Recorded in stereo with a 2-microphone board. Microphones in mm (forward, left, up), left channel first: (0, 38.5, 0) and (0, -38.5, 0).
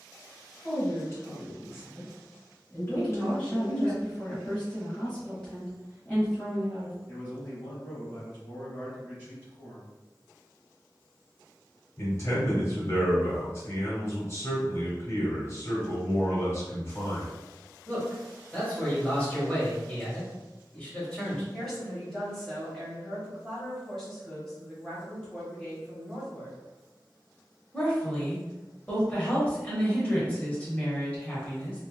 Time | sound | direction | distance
0.6 | a woman speaking | 35° left (ahead or behind) | 1.8 m
2.9 | a woman speaking | 15° left (ahead or behind) | 1.2 m
7.1 | a man speaking | 30° left (ahead or behind) | 1.3 m
12.0 | a man speaking | 35° left (ahead or behind) | 1.8 m
17.9 | a man speaking | 20° left (ahead or behind) | 1.5 m
21.5 | a woman speaking | 5° left (ahead or behind) | 1.8 m
27.7 | a woman speaking | 15° left (ahead or behind) | 1.2 m